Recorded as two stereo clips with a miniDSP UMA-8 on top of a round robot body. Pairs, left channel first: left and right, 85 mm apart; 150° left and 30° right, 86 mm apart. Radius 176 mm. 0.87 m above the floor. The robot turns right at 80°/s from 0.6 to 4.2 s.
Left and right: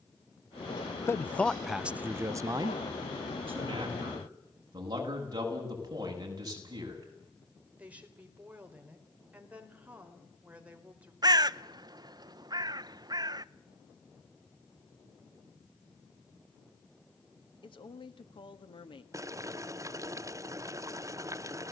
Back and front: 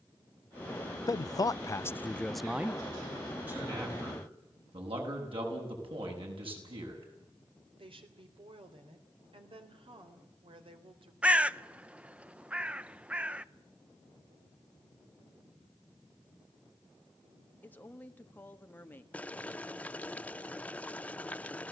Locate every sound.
1.1 s a man speaking: 135° left, 0.6 m; by 2.8 s 85° right, 0.6 m
3.5 s a man speaking: 105° right, 7.5 m; by 7.0 s 45° right, 7.5 m
7.8 s a woman speaking: 15° right, 3.5 m
11.2 s a bird: 105° right, 0.8 m
17.6 s a woman speaking: 80° left, 1.9 m
19.1 s boiling: 135° right, 1.1 m